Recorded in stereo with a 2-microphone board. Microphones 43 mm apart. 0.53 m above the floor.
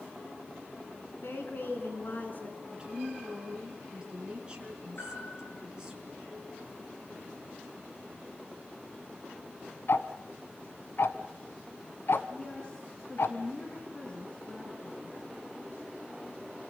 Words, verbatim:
Very grave and wise. Do you know there's the nature and sense of the description? Yes, but the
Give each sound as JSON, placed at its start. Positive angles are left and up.
{"t": 1.2, "sound": "a woman speaking", "side_deg": 60, "distance_m": 5.5}
{"t": 2.7, "sound": "a woman speaking", "side_deg": -20, "distance_m": 6.0}
{"t": 5.0, "sound": "a piano", "side_deg": 60, "distance_m": 9.5}
{"t": 9.9, "sound": "ticking", "side_deg": 65, "distance_m": 1.2}
{"t": 12.3, "sound": "a woman speaking", "side_deg": 25, "distance_m": 5.5}